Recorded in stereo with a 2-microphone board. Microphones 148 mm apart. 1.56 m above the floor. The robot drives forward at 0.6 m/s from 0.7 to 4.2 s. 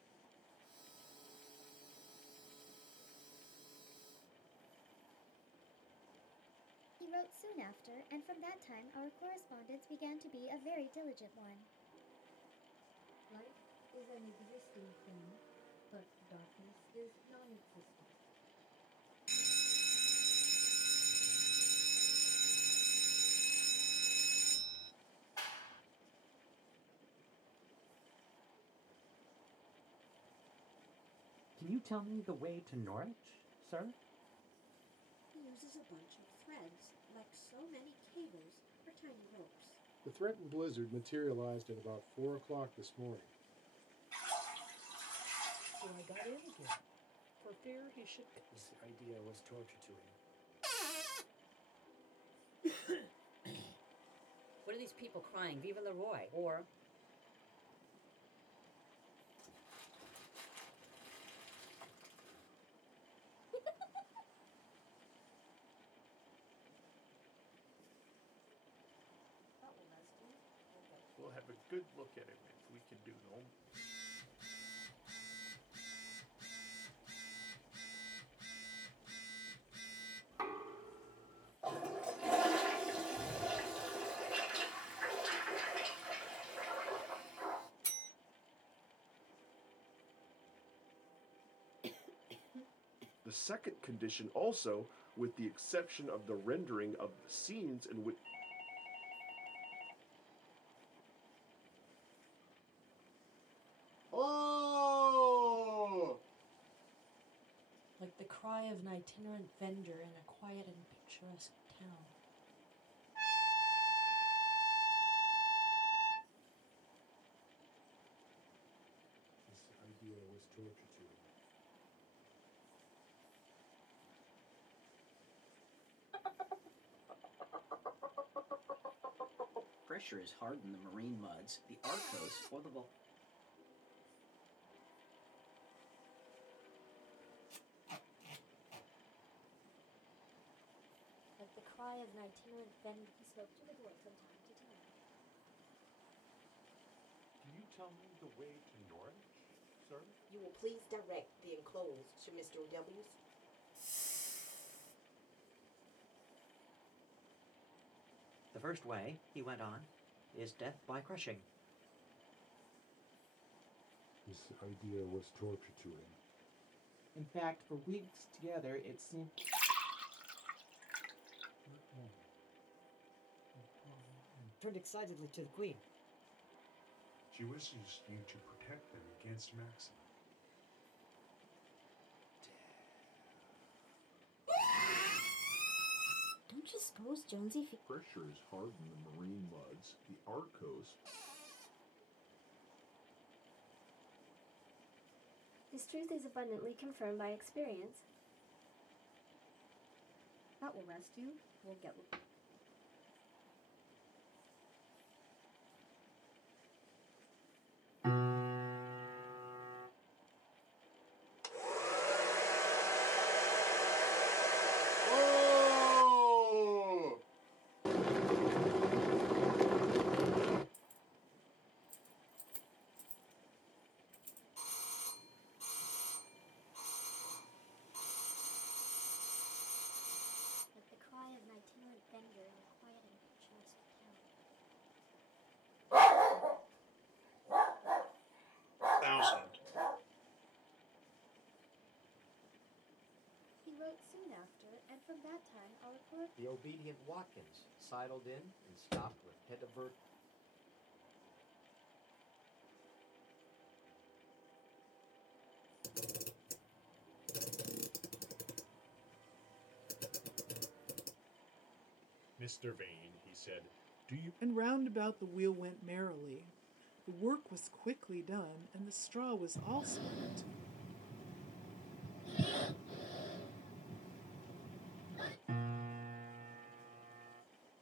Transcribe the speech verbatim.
He wrote soon after, and from that time our correspondence began to be a very diligent one. Light is an existing thing, but darkness is non-existent. Can you tell me the way to Norwich, sir? He uses a bunch of threads, like so many cables, or tiny ropes. The threatened blizzard materialized at about four o'clock this morning. So I got in again, for fear he should... This idea was torture to him. What are these people crying? Vive le Roi, or... We'll have a good look at him if we can do no more. The second condition also, with the exception of the rendering of the scenes in which... Oh! Like the cry of an itinerant vendor in a quiet and picturesque town. This idea was torture to him. Pressure is hard in the marine muds, the Arcos, or the vol- Like the cry of an itinerant vendor, he spoke to the boy from time to time. Can you tell me the way to Norwich, sir? You will please direct the enclosed to Mister W's. The first way, he went on, is death by crushing. This idea was torture to him. In fact, for weeks together, it seemed... Turned excitedly to the Queen. She wishes you to protect them against Maxima. Don't you suppose Jonesy... F- Pressure is hard in the marine muds, the Arcos. This truth is abundantly confirmed by experience. That will rest you. We'll get... Thousand. He wrote soon after, and from that time our poor... The obedient Watkins sidled in and stopped with head avert. Mister Vane, he said, do you... And round about the wheel went merrily. The work was quickly done, and the straw was all spent.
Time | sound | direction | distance
7.0 | a woman speaking | 75° left (ahead or behind) | 0.7 m
13.3 | a woman speaking | 65° left (ahead or behind) | 1.5 m
19.3 | a bell | 85° left | 0.5 m
25.4 | a clap | 20° left (ahead or behind) | 3.5 m
31.6 | a man speaking | 20° right (ahead or behind) | 0.7 m
35.3 | a woman speaking | 75° left (ahead or behind) | 2 m
40.0 | a man speaking | 40° right (ahead or behind) | 0.9 m
44.1 | a splash | 20° left (ahead or behind) | 3.5 m
45.8 | a woman speaking | 75° right (ahead or behind) | 0.8 m
48.5 | a man speaking | centre (ahead or behind) | 1.9 m
50.6 | a cupboard door | centre (ahead or behind) | 0.7 m
52.6 | a cough | 70° left (ahead or behind) | 1.6 m
54.7 | a woman speaking | 85° right | 0.8 m
59.4 | crumpling | 10° left (ahead or behind) | 2.5 m
63.5 | a giggle | 30° left (ahead or behind) | 0.5 m
69.6 | a woman speaking | 25° left (ahead or behind) | 4 m
71.2 | a man speaking | centre (ahead or behind) | 1.2 m
73.6 | a phone buzzing | 25° left (ahead or behind) | 3.5 m
80.3 | knocking | 25° right (ahead or behind) | 0.9 m
81.6 | a toilet flushing | 5° right (ahead or behind) | 1.0 m
87.8 | a bell | 20° left (ahead or behind) | 3 m
91.8 | a cough | 50° right (ahead or behind) | 0.6 m
93.2 | a man speaking | 10° right (ahead or behind) | 0.9 m
98.2 | a doorbell | 50° left (ahead or behind) | 1.6 m
104.1 | a shout | centre (ahead or behind) | 1.3 m
108.0 | a woman speaking | 35° right (ahead or behind) | 1.6 m
113.2 | a trumpet | 20° left (ahead or behind) | 1.5 m
119.5 | a man speaking | 20° left (ahead or behind) | 1.6 m
126.1 | laughter | 30° left (ahead or behind) | 1.2 m
129.9 | a man speaking | 5° left (ahead or behind) | 2.5 m
131.8 | a cupboard door | 20° left (ahead or behind) | 1.4 m
137.5 | tape being pulled | 50° left (ahead or behind) | 3 m
141.4 | a woman speaking | 20° left (ahead or behind) | 3.5 m
143.2 | a woman speaking | 25° left (ahead or behind) | 2.5 m
147.4 | a man speaking | 10° right (ahead or behind) | 1.7 m
150.3 | a woman speaking | 25° left (ahead or behind) | 3.5 m
153.8 | a whoosh | 55° left (ahead or behind) | 1.8 m
158.5 | a man speaking | 5° right (ahead or behind) | 1.7 m
164.3 | a man speaking | 35° left (ahead or behind) | 0.6 m
167.2 | a woman speaking | 5° left (ahead or behind) | 1.1 m
169.4 | a splash | 10° right (ahead or behind) | 1.0 m
171.7 | a man speaking | 55° left (ahead or behind) | 2 m
174.6 | a man speaking | 45° left (ahead or behind) | 0.8 m
177.3 | a man speaking | 25° left (ahead or behind) | 3.5 m
182.4 | whispering | 15° left (ahead or behind) | 1.4 m
184.5 | a scream | 70° left (ahead or behind) | 1.7 m
186.5 | a woman speaking | 30° left (ahead or behind) | 1.0 m
187.9 | a man speaking | 30° left (ahead or behind) | 0.9 m
191.1 | a cupboard door | 25° right (ahead or behind) | 2.5 m
195.7 | a woman speaking | 20° right (ahead or behind) | 1.7 m
200.6 | a woman speaking | 10° right (ahead or behind) | 1.3 m
202.1 | a cupboard door | 30° right (ahead or behind) | 0.6 m
208.0 | a piano | 20° right (ahead or behind) | 2 m
211.4 | a hair dryer | 15° left (ahead or behind) | 0.9 m
215.0 | a shout | 15° right (ahead or behind) | 1.5 m
217.8 | boiling | centre (ahead or behind) | 0.7 m
220.7 | keys jangling | 35° right (ahead or behind) | 1.5 m
224.6 | a doorbell | 50° left (ahead or behind) | 1.0 m
230.7 | a woman speaking | 5° left (ahead or behind) | 3 m
235.9 | a dog barking | 15° right (ahead or behind) | 3 m
239.0 | a man speaking | 15° left (ahead or behind) | 2.5 m
243.7 | a woman speaking | 55° right (ahead or behind) | 0.7 m
246.4 | a man speaking | 25° left (ahead or behind) | 2.5 m
248.9 | a thud | 5° right (ahead or behind) | 1.9 m
255.8 | a camera shutter | 85° left | 1.0 m
262.4 | a man speaking | 85° right | 0.8 m
264.4 | a woman speaking | 65° right (ahead or behind) | 0.5 m
269.6 | breathing | 50° left (ahead or behind) | 2.5 m
275.5 | a piano | 65° right (ahead or behind) | 0.8 m